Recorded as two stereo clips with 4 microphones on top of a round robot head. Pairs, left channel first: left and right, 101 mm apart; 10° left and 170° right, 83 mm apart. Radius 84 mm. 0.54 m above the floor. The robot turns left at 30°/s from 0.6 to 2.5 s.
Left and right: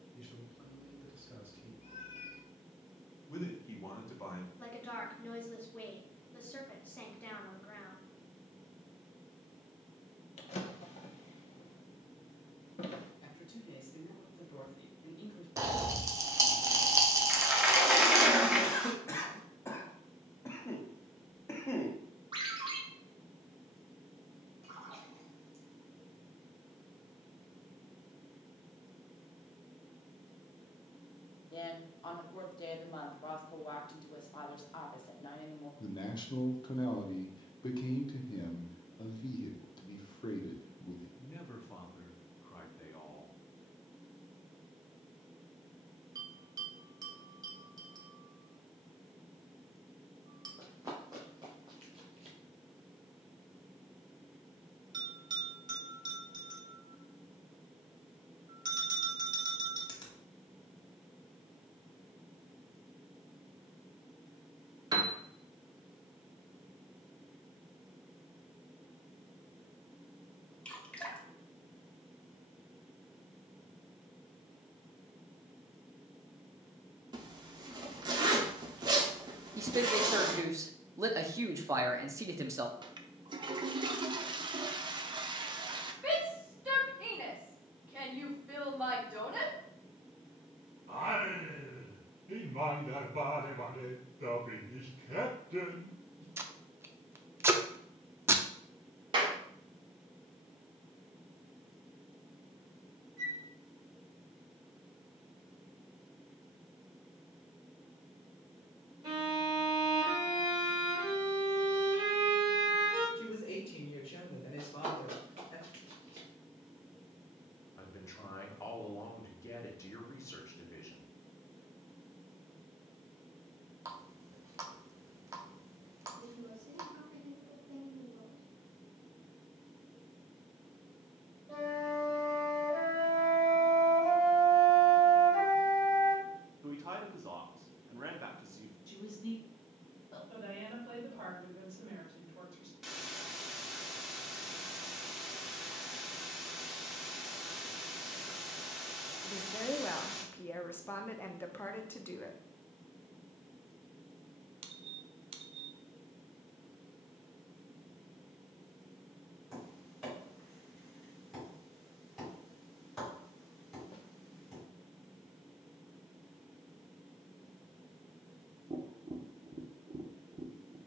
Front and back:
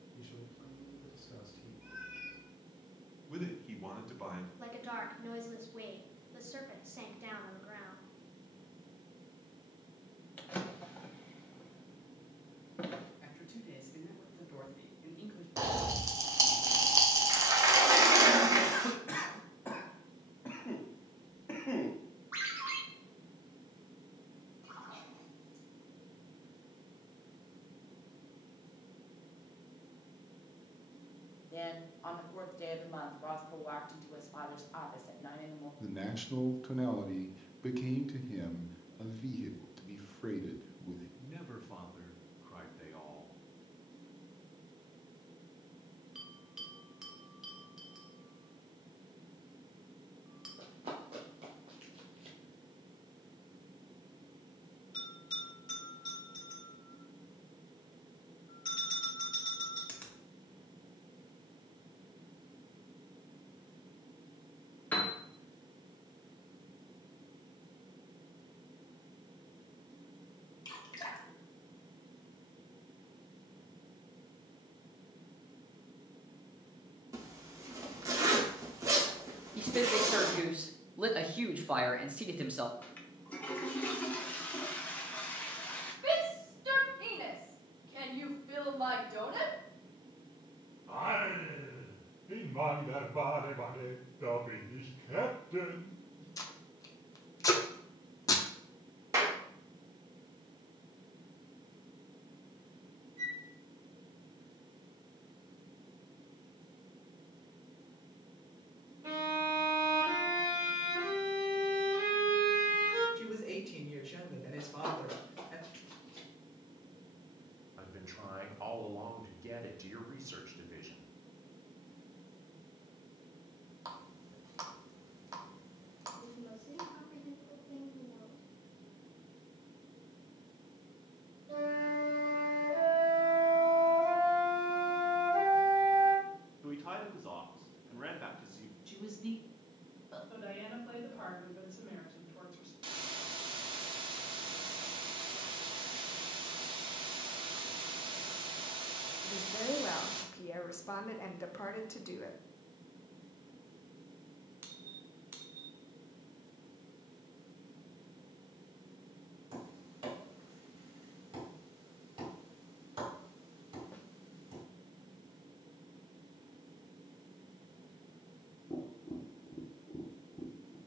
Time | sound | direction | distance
0.1 | a man speaking | 5° left | 2.5 m
1.8 | a cat meowing | 115° left | 1.1 m
3.3 | a man speaking | 110° left | 1.1 m
4.6 | a woman speaking | 150° left | 1.1 m
10.4 | a drawer | 80° left | 0.8 m
13.2 | a man speaking | 75° left | 1.9 m
15.6 | a pop | 135° right | 0.7 m
17.3 | a sliding door | 170° right | 0.6 m
18.6 | a cough | 50° left | 1.2 m
22.3 | a ringtone | 115° right | 1.0 m
24.6 | a splash | 110° right | 1.5 m
31.5 | a woman speaking | 55° left | 1.2 m
35.8 | a man speaking | 100° left | 0.8 m
41.2 | a man speaking | 105° left | 0.7 m
46.1 | a bell | 90° right | 0.9 m
50.6 | running footsteps | 160° right | 1.5 m
54.9 | a bell | 45° right | 2.5 m
59.9 | a finger snap | 70° left | 1.2 m
64.9 | a piano | 60° right | 0.9 m
70.7 | dripping | 15° left | 1.4 m
77.1 | a zipper | 130° right | 0.7 m
79.6 | a man speaking | 110° right | 0.7 m
82.8 | a toilet flushing | 60° right | 0.6 m
86.0 | a shout | 170° right | 1.9 m
90.9 | singing | 100° right | 2.5 m
96.4 | tape being pulled | 30° right | 0.6 m
99.1 | a clap | 125° right | 0.9 m
103.2 | a flute | 175° left | 2 m
109.0 | a violin | 135° right | 2 m
113.2 | a woman speaking | 100° left | 1.5 m
114.6 | running footsteps | 90° right | 2.5 m
117.8 | a man speaking | 145° left | 1.0 m
123.8 | a running tap | 140° right | 0.6 m
126.2 | a woman speaking | 105° right | 2 m
131.5 | a flute | straight behind | 2.5 m
136.6 | a man speaking | 110° right | 0.7 m
138.9 | a woman speaking | 110° left | 1.3 m
140.3 | a woman speaking | 95° right | 2.5 m
142.8 | a hiss | straight behind | 0.6 m
149.2 | a woman speaking | 35° left | 0.7 m
154.6 | a squeak | 110° right | 0.5 m
159.5 | tapping | 175° left | 2.5 m
163.9 | a snare drum | 75° left | 0.7 m
168.7 | tapping | 50° right | 0.7 m